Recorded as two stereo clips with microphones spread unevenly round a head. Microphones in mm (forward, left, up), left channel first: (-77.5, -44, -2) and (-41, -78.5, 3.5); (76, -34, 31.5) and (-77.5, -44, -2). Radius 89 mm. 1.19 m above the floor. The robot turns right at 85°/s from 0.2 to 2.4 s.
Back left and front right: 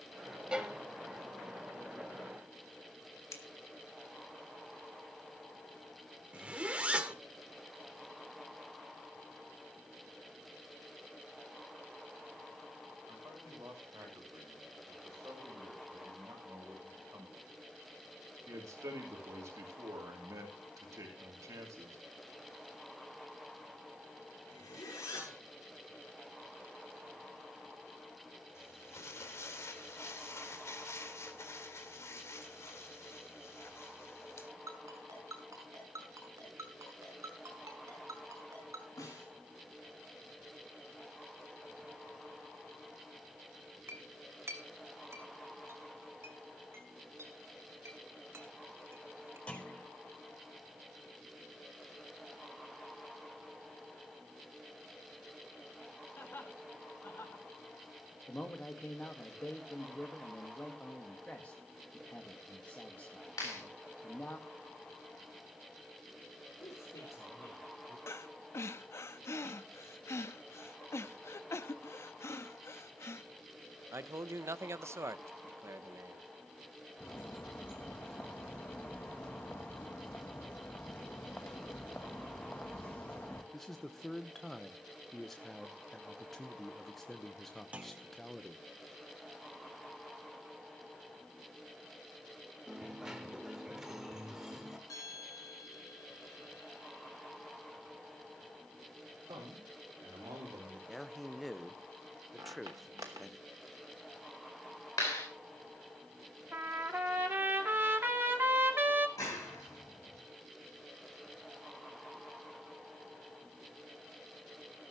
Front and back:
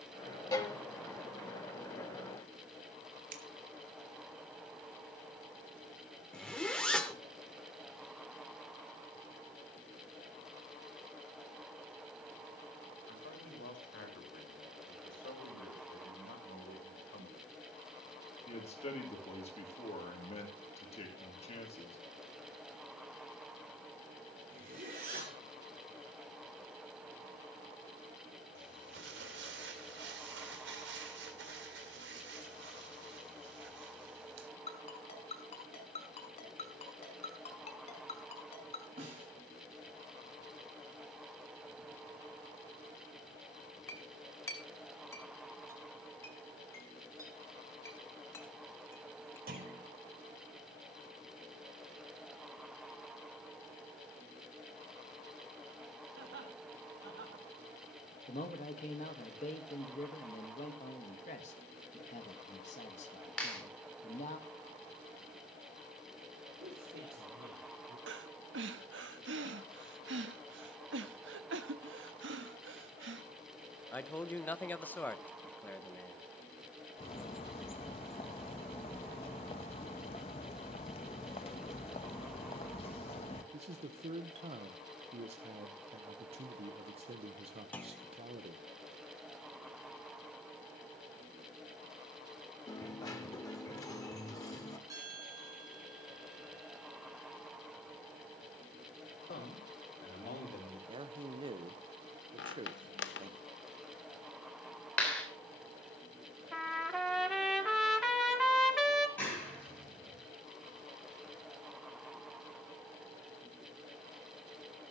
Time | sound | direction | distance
0.5 | a violin | straight ahead | 1.1 m
3.3 | scissors | 140° left | 1.5 m
6.3 | a zipper | 55° right | 0.9 m
13.1 | a man speaking | 15° left | 5.5 m
18.5 | a man speaking | 45° right | 3 m
24.5 | a zipper | 135° left | 9 m
28.6 | crumpling | 160° left | 2 m
34.7 | a ringtone | 35° right | 4.5 m
39.0 | a snare drum | 125° left | 10 m
43.9 | a clink | 65° right | 3 m
49.5 | a clunk | 160° right | 4 m
56.1 | laughter | 175° left | 4.5 m
58.3 | a man speaking | 55° left | 1.3 m
63.4 | a clap | 90° left | 4 m
66.6 | a man speaking | 150° left | 3 m
68.1 | breathing | 165° left | 0.9 m
73.9 | a man speaking | 75° right | 0.7 m
77.0 | a bird | 60° left | 0.8 m
83.5 | a man speaking | 140° right | 0.8 m
87.7 | a clunk | 45° right | 0.9 m
92.7 | a dropped coin | 20° left | 0.9 m
94.9 | a bell | 110° left | 7 m
99.3 | a man speaking | 20° right | 4.5 m
100.9 | a man speaking | 140° right | 0.8 m
102.4 | a squeak | 15° left | 0.9 m
105.0 | a clap | 85° left | 3.5 m
106.5 | a trumpet | 85° right | 2.5 m
109.2 | a clap | 85° left | 9.5 m